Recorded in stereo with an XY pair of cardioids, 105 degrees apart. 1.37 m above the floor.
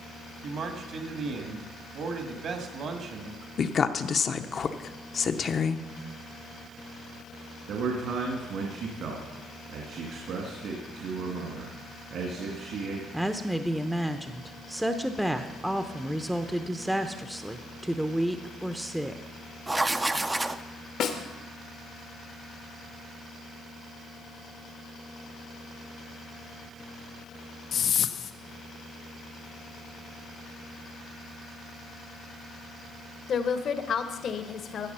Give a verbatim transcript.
He marched into the inn, ordered the best luncheon. We've got to decide quick, said Terry. There were times when she felt, and she expressed it to her mother, as if she ate. As may be imagined, such a bath often resulted disastrously to the weak or sick. Sir Wilfrid outstayed his fellow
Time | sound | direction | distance
0.4 | a man speaking | 65° right | 1.9 m
3.6 | a woman speaking | 40° left | 0.8 m
7.7 | a man speaking | 70° right | 2.5 m
13.1 | a woman speaking | 10° right | 0.8 m
19.7 | writing | 20° right | 0.6 m
21.0 | a snare drum | 65° left | 1.4 m
27.7 | a whoosh | 50° left | 0.6 m
33.3 | a woman speaking | 50° left | 1.2 m